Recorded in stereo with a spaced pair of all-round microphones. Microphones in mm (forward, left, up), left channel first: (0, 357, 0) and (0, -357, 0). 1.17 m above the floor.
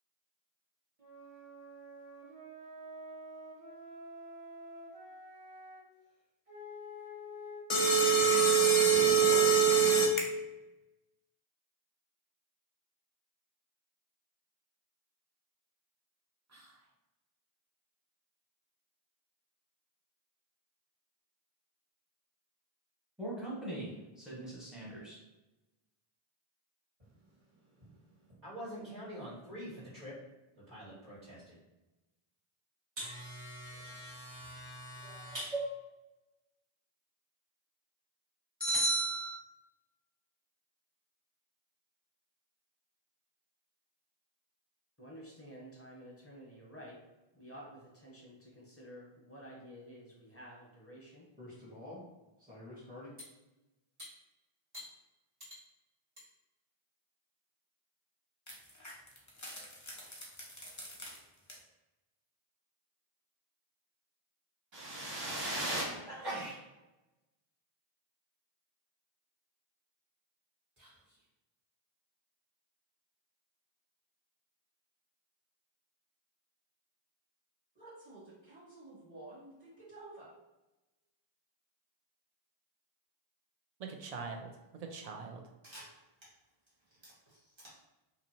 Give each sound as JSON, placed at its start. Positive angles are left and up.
{"t": 1.0, "sound": "a flute", "side_deg": -50, "distance_m": 0.9}
{"t": 7.7, "sound": "an alarm", "side_deg": 50, "distance_m": 0.6}
{"t": 10.2, "sound": "a finger snap", "side_deg": 60, "distance_m": 0.7}
{"t": 16.5, "sound": "whispering", "side_deg": -25, "distance_m": 0.7}
{"t": 23.2, "sound": "a man speaking", "side_deg": 0, "distance_m": 0.9}
{"t": 27.0, "sound": "tapping", "side_deg": -50, "distance_m": 1.7}
{"t": 28.4, "sound": "a man speaking", "side_deg": -60, "distance_m": 1.8}
{"t": 33.0, "sound": "a buzzer", "side_deg": -70, "distance_m": 1.6}
{"t": 35.5, "sound": "dishes clattering", "side_deg": -55, "distance_m": 0.9}
{"t": 38.6, "sound": "a bell", "side_deg": 0, "distance_m": 0.8}
{"t": 45.0, "sound": "a man speaking", "side_deg": 20, "distance_m": 0.8}
{"t": 51.4, "sound": "a man speaking", "side_deg": -10, "distance_m": 1.0}
{"t": 53.2, "sound": "cutlery clinking", "side_deg": -60, "distance_m": 1.9}
{"t": 58.5, "sound": "a crack", "side_deg": 25, "distance_m": 0.6}
{"t": 64.7, "sound": "a whoosh", "side_deg": -65, "distance_m": 1.9}
{"t": 66.1, "sound": "a sneeze", "side_deg": -35, "distance_m": 1.2}
{"t": 70.8, "sound": "whispering", "side_deg": -65, "distance_m": 1.7}
{"t": 77.8, "sound": "a woman speaking", "side_deg": -65, "distance_m": 1.9}
{"t": 83.8, "sound": "a man speaking", "side_deg": -65, "distance_m": 0.6}
{"t": 85.6, "sound": "a camera shutter", "side_deg": -40, "distance_m": 1.0}